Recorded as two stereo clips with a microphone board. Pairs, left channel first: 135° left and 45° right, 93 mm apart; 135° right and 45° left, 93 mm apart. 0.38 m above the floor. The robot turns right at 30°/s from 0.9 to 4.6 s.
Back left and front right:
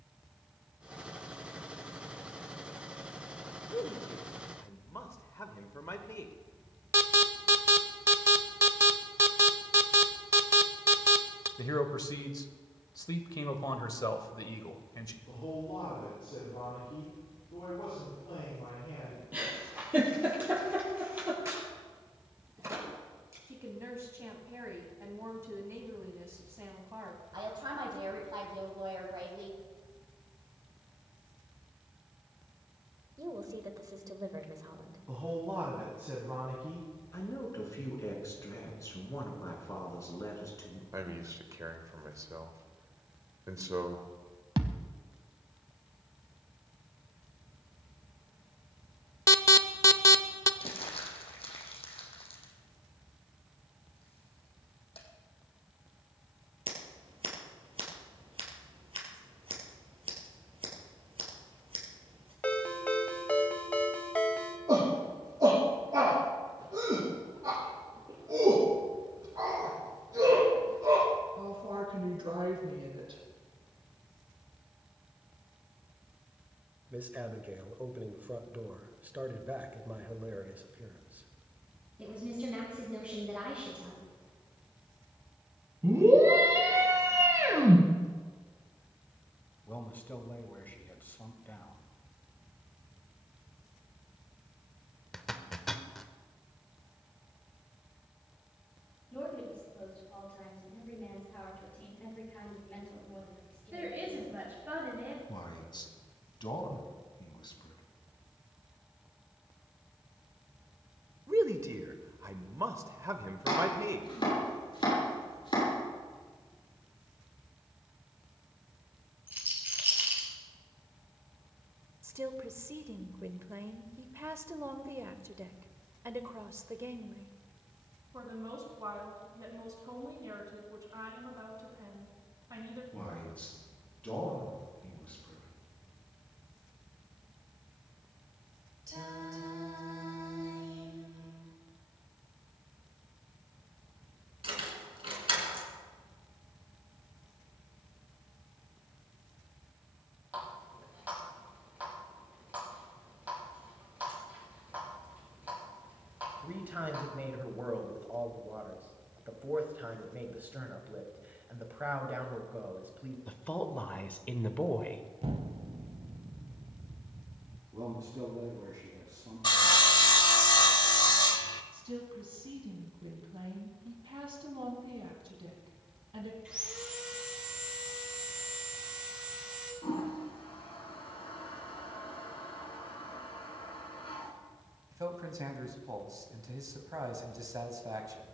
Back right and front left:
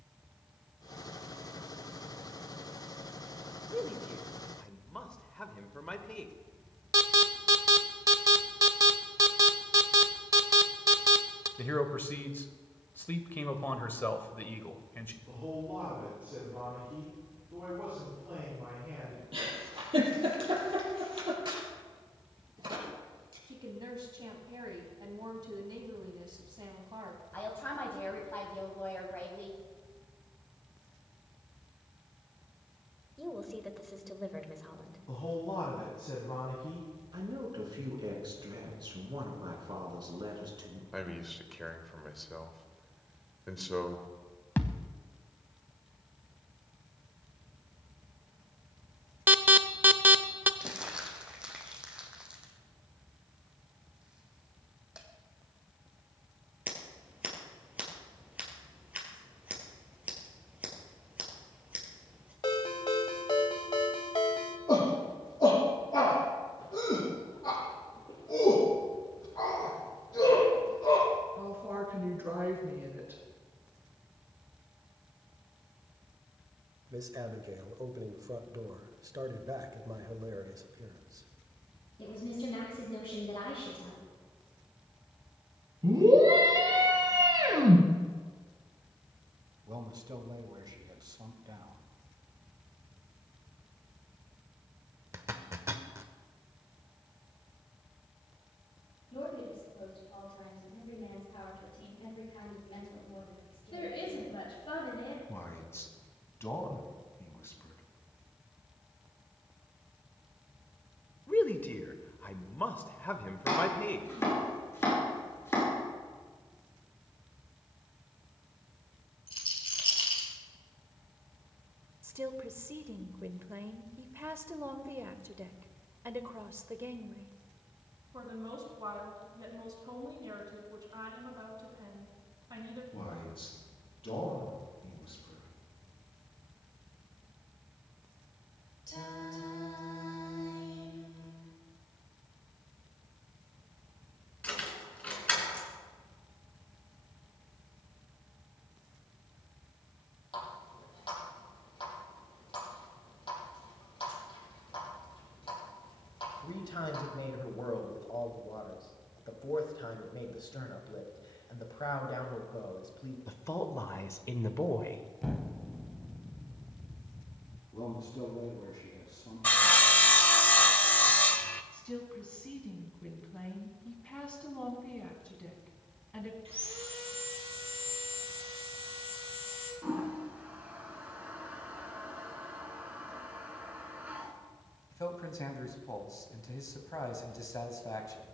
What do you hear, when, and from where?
3.7 s a man speaking: 125° left, 1.0 m; by 6.4 s 155° left, 1.0 m
6.9 s an alarm: 10° left, 0.9 m
11.6 s a man speaking: 165° left, 1.3 m
15.3 s a man speaking: 120° left, 8.5 m
19.3 s a giggle: 25° left, 4.5 m
21.4 s a crack: 15° left, 5.5 m
23.5 s a woman speaking: 15° left, 2.5 m
27.3 s a woman speaking: 70° right, 2.5 m
33.2 s a woman speaking: 45° right, 1.5 m
35.1 s a man speaking: 105° right, 2.5 m
37.1 s a woman speaking: 80° left, 4 m
40.9 s a man speaking: 45° right, 1.4 m
44.6 s a thud: 65° right, 0.9 m
49.3 s an alarm: 105° left, 0.6 m
50.6 s crumpling: 125° left, 2.5 m
56.7 s scissors: 30° right, 3 m
62.4 s a ringtone: 150° right, 1.1 m
64.7 s a shout: 90° right, 8 m
71.4 s a woman speaking: 20° right, 4 m
76.9 s a man speaking: 20° left, 1.2 m
82.0 s a woman speaking: 120° right, 3.5 m
85.8 s a scream: 10° left, 3.5 m
89.7 s a man speaking: 70° left, 1.7 m
95.1 s a zipper: 55° left, 1.0 m
99.1 s a woman speaking: 150° right, 8.5 m
103.7 s a woman speaking: 115° right, 8.5 m
105.3 s a man speaking: 165° left, 2.5 m
111.3 s a man speaking: 75° right, 1.0 m
113.5 s chopping: 165° left, 7.5 m
119.3 s a rattle: 115° right, 3 m
122.0 s a woman speaking: straight ahead, 1.0 m
128.1 s a woman speaking: 5° left, 4.5 m
132.9 s a man speaking: 150° right, 8.5 m
138.9 s singing: 90° right, 3 m
144.4 s keys jangling: 60° right, 3 m
150.3 s a running tap: 115° right, 8 m
156.4 s a man speaking: 110° right, 2.5 m
163.3 s a woman speaking: 160° right, 1.2 m
165.2 s an explosion: 50° right, 0.6 m
167.7 s a man speaking: 90° right, 9 m
169.4 s sawing: 160° left, 0.8 m
171.7 s a woman speaking: 60° right, 3.5 m
176.4 s sawing: 35° left, 3.5 m
179.8 s a toilet flushing: 120° left, 2.5 m
184.9 s a man speaking: 90° right, 2.5 m